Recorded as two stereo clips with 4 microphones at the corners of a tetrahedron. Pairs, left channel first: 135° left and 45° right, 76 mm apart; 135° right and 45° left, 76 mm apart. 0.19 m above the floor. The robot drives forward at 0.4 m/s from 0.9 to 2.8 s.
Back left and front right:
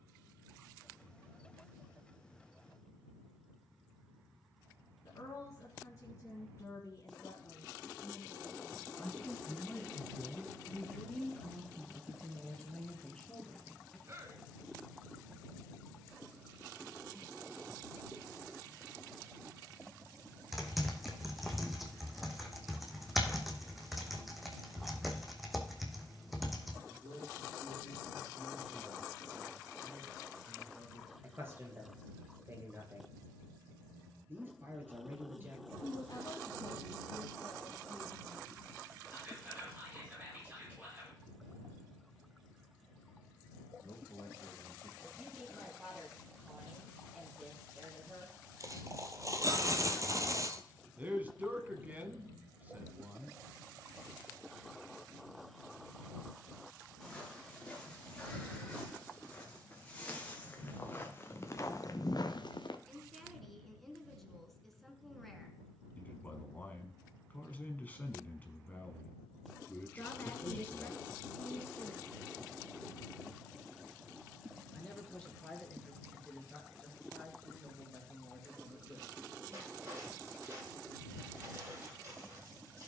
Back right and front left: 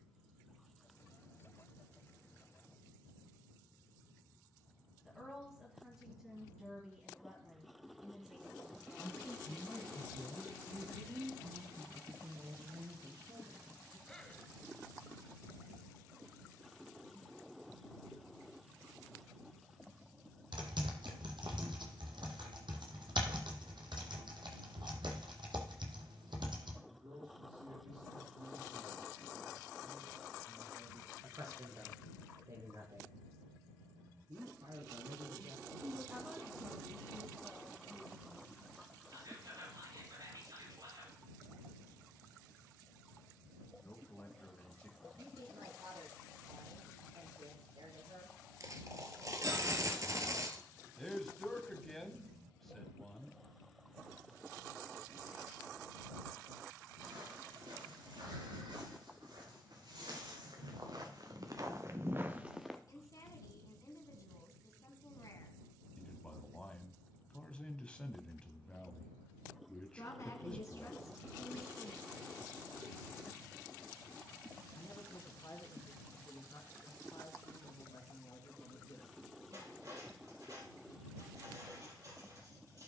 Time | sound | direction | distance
5.0 | a woman speaking | 130° left | 1.9 m
9.0 | a man speaking | 170° right | 1.5 m
10.7 | a woman speaking | 55° left | 3 m
14.1 | a man speaking | 60° right | 1.4 m
20.5 | typing on a keyboard | 45° left | 1.6 m
26.9 | a man speaking | 40° left | 3.5 m
31.2 | a man speaking | 10° left | 2.5 m
34.3 | a man speaking | 15° left | 2.5 m
35.8 | a woman speaking | 110° left | 2.5 m
39.1 | whispering | 20° left | 6 m
43.8 | a man speaking | 160° left | 3 m
45.2 | a woman speaking | 35° left | 3.5 m
48.6 | a dropped coin | straight ahead | 0.9 m
51.0 | a man speaking | 55° right | 1.1 m
57.0 | footsteps | 50° left | 5.5 m
62.9 | a woman speaking | 140° right | 1.9 m
66.0 | a man speaking | 170° left | 1.1 m
70.0 | a woman speaking | 165° right | 2.5 m
74.7 | a man speaking | 145° right | 2.5 m
79.5 | cutlery clinking | 10° left | 4 m